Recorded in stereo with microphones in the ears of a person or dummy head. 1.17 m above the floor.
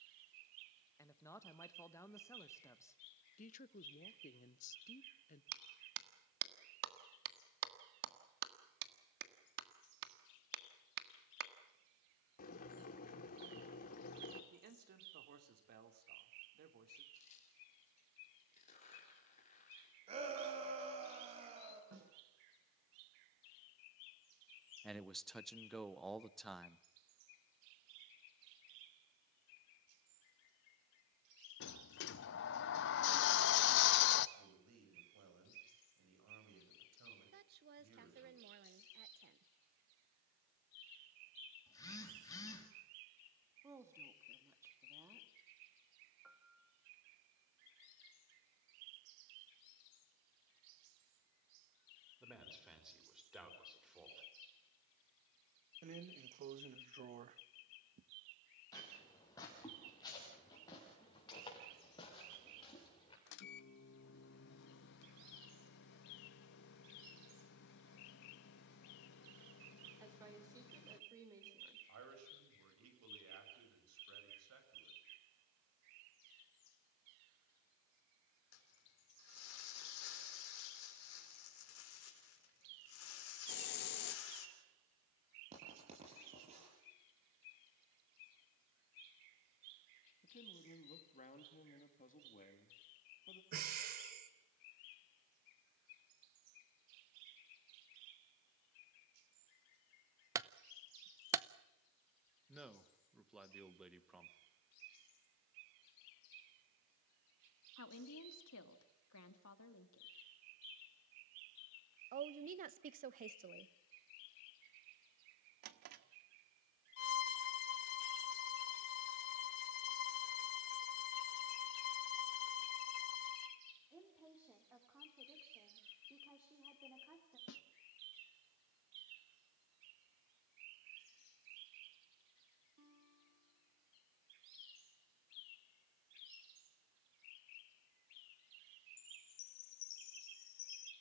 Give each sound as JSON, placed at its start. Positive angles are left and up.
{"t": 1.0, "sound": "a man speaking", "side_deg": 20, "distance_m": 1.0}
{"t": 3.4, "sound": "a woman speaking", "side_deg": 35, "distance_m": 0.7}
{"t": 5.5, "sound": "a clap", "side_deg": -60, "distance_m": 1.6}
{"t": 12.4, "sound": "boiling", "side_deg": 55, "distance_m": 1.4}
{"t": 14.5, "sound": "a man speaking", "side_deg": -50, "distance_m": 2.5}
{"t": 17.1, "sound": "a crack", "side_deg": 35, "distance_m": 3.5}
{"t": 20.1, "sound": "a shout", "side_deg": -35, "distance_m": 7.0}
{"t": 21.9, "sound": "a snare drum", "side_deg": -80, "distance_m": 8.0}
{"t": 24.8, "sound": "a man speaking", "side_deg": 0, "distance_m": 0.6}
{"t": 31.6, "sound": "a sliding door", "side_deg": 65, "distance_m": 0.6}
{"t": 34.4, "sound": "a man speaking", "side_deg": -80, "distance_m": 7.5}
{"t": 37.3, "sound": "a woman speaking", "side_deg": -45, "distance_m": 1.0}
{"t": 41.7, "sound": "a phone buzzing", "side_deg": 15, "distance_m": 2.5}
{"t": 43.6, "sound": "a woman speaking", "side_deg": -10, "distance_m": 2.5}
{"t": 46.2, "sound": "a piano", "side_deg": -10, "distance_m": 2.0}
{"t": 52.2, "sound": "a man speaking", "side_deg": 0, "distance_m": 4.5}
{"t": 55.8, "sound": "a drawer", "side_deg": -35, "distance_m": 0.6}
{"t": 58.7, "sound": "footsteps", "side_deg": 20, "distance_m": 4.0}
{"t": 63.3, "sound": "a microwave", "side_deg": 70, "distance_m": 0.9}
{"t": 70.0, "sound": "a woman speaking", "side_deg": -15, "distance_m": 3.5}
{"t": 71.9, "sound": "a man speaking", "side_deg": -85, "distance_m": 6.5}
{"t": 78.5, "sound": "crumpling", "side_deg": 75, "distance_m": 4.5}
{"t": 83.5, "sound": "a hiss", "side_deg": 65, "distance_m": 1.5}
{"t": 85.5, "sound": "writing", "side_deg": -40, "distance_m": 10.0}
{"t": 90.2, "sound": "a man speaking", "side_deg": 45, "distance_m": 2.5}
{"t": 93.5, "sound": "breathing", "side_deg": -45, "distance_m": 1.9}
{"t": 100.3, "sound": "a clunk", "side_deg": -10, "distance_m": 0.5}
{"t": 102.5, "sound": "a man speaking", "side_deg": -10, "distance_m": 1.3}
{"t": 107.8, "sound": "a woman speaking", "side_deg": 90, "distance_m": 1.7}
{"t": 112.1, "sound": "a woman speaking", "side_deg": -40, "distance_m": 0.9}
{"t": 115.6, "sound": "a drawer", "side_deg": -50, "distance_m": 1.1}
{"t": 117.0, "sound": "a violin", "side_deg": 75, "distance_m": 1.2}
{"t": 123.9, "sound": "a woman speaking", "side_deg": -5, "distance_m": 2.5}
{"t": 127.5, "sound": "a snare drum", "side_deg": 65, "distance_m": 0.7}
{"t": 132.8, "sound": "a guitar", "side_deg": -80, "distance_m": 4.5}
{"t": 139.0, "sound": "a chime", "side_deg": 75, "distance_m": 1.2}